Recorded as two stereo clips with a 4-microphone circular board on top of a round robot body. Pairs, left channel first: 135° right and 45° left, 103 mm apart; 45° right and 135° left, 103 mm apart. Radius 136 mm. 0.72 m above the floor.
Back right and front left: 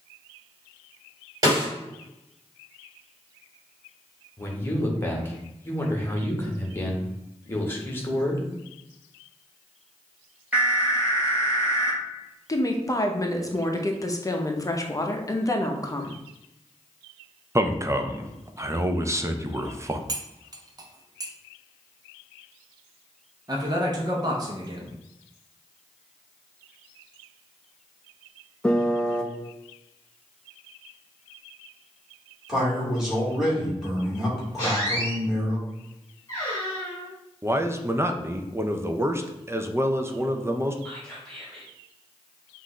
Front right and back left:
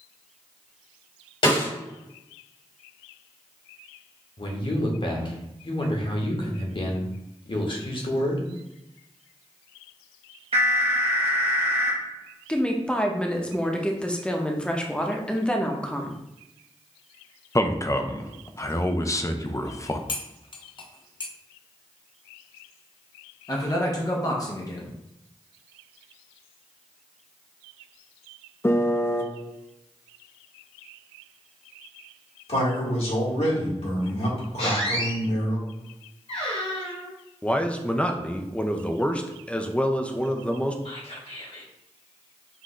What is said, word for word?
When you look back, you wonder how you couldn't have been. You'll excuse the word? Give me five minutes more to get this film in fresh water, and then I'll come. Come, come. I always said you were a fun. After that, I took up boxing again. Fire was already burning up, crackling merrily. Why is monotony one of the worst as well as one of the most...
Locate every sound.
1.4 s a snare drum: 10° right, 2 m
4.4 s a man speaking: 70° right, 1.2 m
10.5 s an alarm: 120° left, 1.4 m
12.5 s a woman speaking: 120° right, 0.8 m
17.6 s a man speaking: straight ahead, 0.6 m
20.1 s cutlery clinking: 5° right, 0.6 m
23.5 s a man speaking: straight ahead, 0.9 m
28.6 s a piano: 65° right, 0.7 m
32.5 s a man speaking: 40° right, 2.5 m
34.6 s a squeak: 75° right, 1.2 m
37.4 s a man speaking: 20° left, 0.7 m
40.9 s whispering: 50° right, 2.5 m